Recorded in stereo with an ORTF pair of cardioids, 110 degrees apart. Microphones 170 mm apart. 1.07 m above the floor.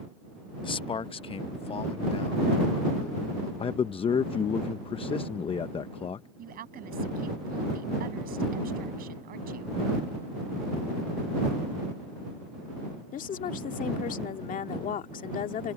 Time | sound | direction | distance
0.6 | a man speaking | 30° left | ?
3.6 | a man speaking | 35° left | ?
6.4 | a woman speaking | 65° right | ?
13.1 | a woman speaking | 55° left | ?